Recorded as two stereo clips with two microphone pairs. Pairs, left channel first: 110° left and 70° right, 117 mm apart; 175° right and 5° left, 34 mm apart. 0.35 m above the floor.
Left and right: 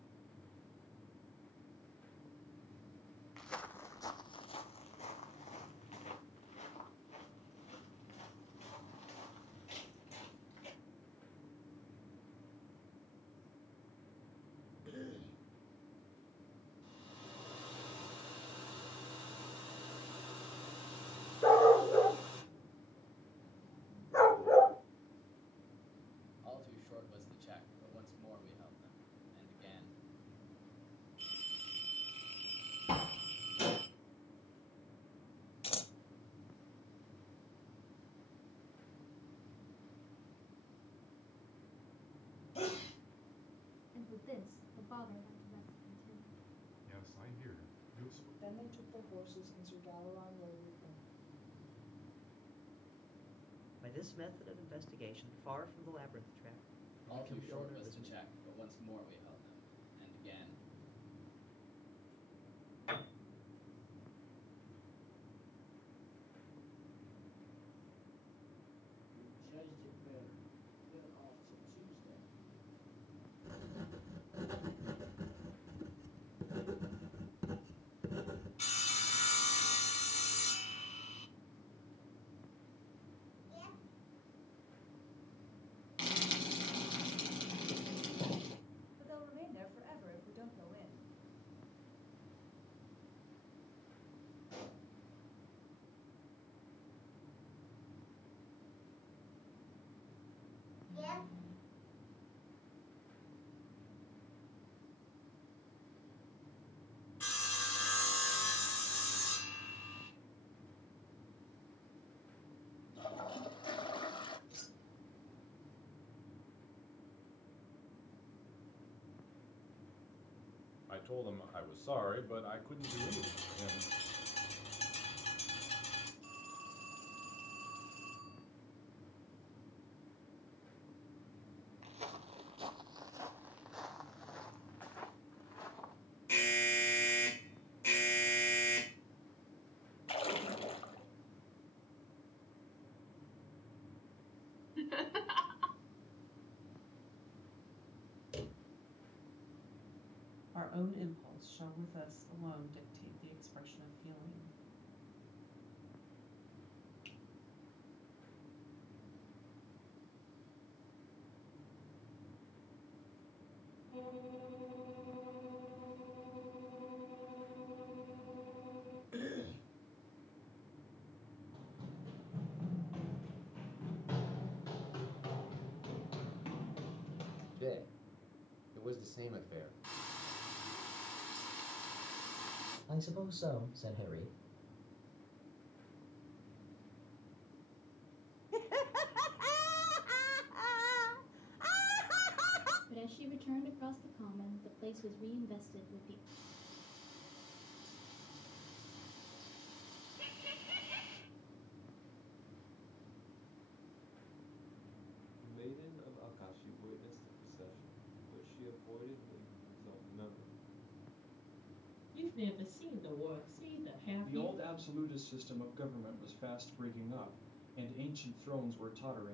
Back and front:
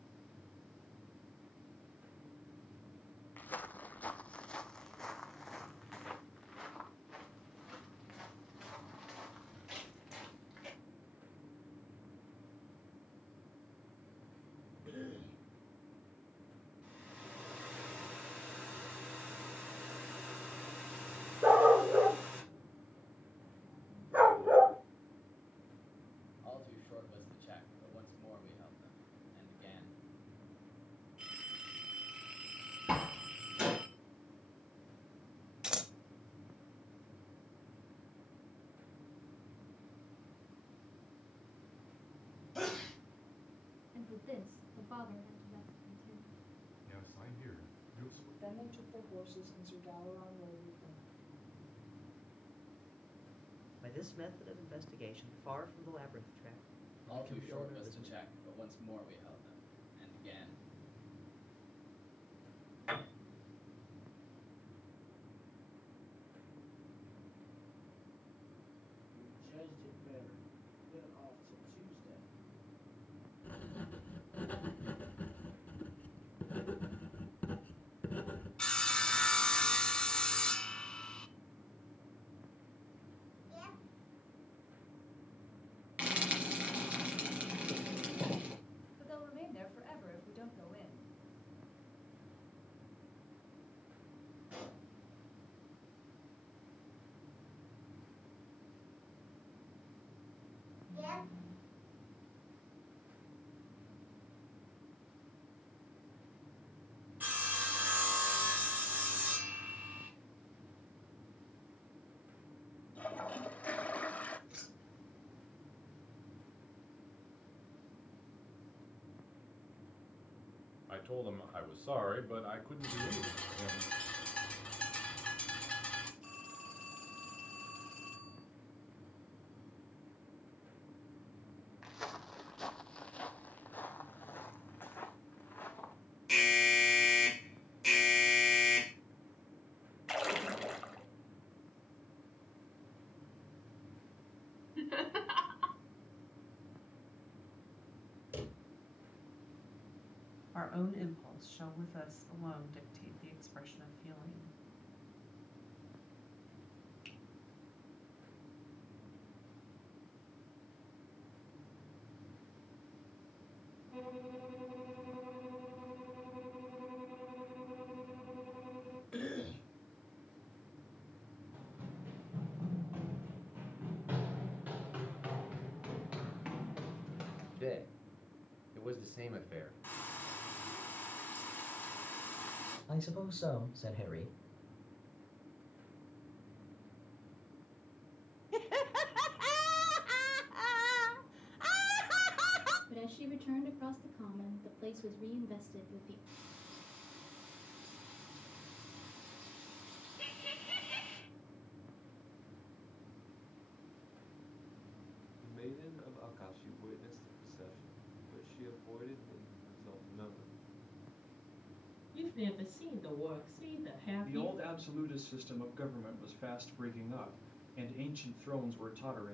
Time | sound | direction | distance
3.4 | footsteps | 165° right | 0.7 m
9.7 | a camera shutter | 65° left | 5 m
14.8 | a cough | 15° left | 1.4 m
16.8 | a hair dryer | 60° left | 5 m
21.4 | a dog barking | 40° left | 1.6 m
26.4 | a man speaking | 160° right | 2.5 m
31.2 | a phone ringing | 60° right | 1.1 m
32.9 | a door slam | 70° left | 6 m
35.6 | scissors | 80° left | 0.6 m
42.5 | a sneeze | 105° left | 2.0 m
43.9 | a woman speaking | 35° left | 2.5 m
46.9 | a man speaking | 175° right | 2.5 m
48.4 | a woman speaking | 45° left | 6.5 m
53.8 | a man speaking | 5° right | 0.9 m
57.1 | a man speaking | 65° left | 6 m
62.9 | a piano | 65° left | 5 m
69.1 | a man speaking | 45° left | 3.5 m
73.4 | writing | 135° right | 0.9 m
78.6 | sawing | 125° left | 0.5 m
83.5 | a child speaking | 75° left | 2.5 m
86.0 | frying | 60° left | 3 m
89.0 | a woman speaking | 125° right | 1.7 m
94.5 | a pop | 55° left | 6 m
100.9 | a child speaking | 25° left | 2 m
107.2 | sawing | 35° left | 4 m
113.0 | a toilet flushing | 150° left | 0.6 m
114.5 | keys jangling | 65° left | 3.5 m
120.9 | a man speaking | 45° left | 1.7 m
122.8 | a bird | 130° left | 1.8 m
126.2 | a phone ringing | 65° left | 4 m
131.8 | footsteps | 70° right | 0.8 m
136.3 | an alarm | 90° left | 1.5 m
140.1 | a splash | 85° left | 1.0 m
144.8 | laughter | 10° left | 1.3 m
148.3 | a drawer | 10° left | 2.5 m
150.5 | a woman speaking | 90° right | 2 m
157.1 | a finger snap | 100° left | 2.5 m
163.9 | a violin | 70° left | 1.4 m
169.1 | a cough | 130° right | 1.8 m
171.5 | running footsteps | 20° right | 1.5 m
177.6 | a man speaking | 30° right | 1.3 m
179.8 | frying | 175° right | 2.5 m
182.9 | a man speaking | 115° right | 1.8 m
188.5 | laughter | 125° left | 0.9 m
192.9 | a woman speaking | 50° left | 6 m
196.3 | frying | 60° left | 4.5 m
200.2 | laughter | 130° right | 1.0 m
205.4 | a man speaking | 110° left | 2 m
212.1 | a woman speaking | 75° left | 6.5 m
214.2 | a man speaking | 25° right | 1.6 m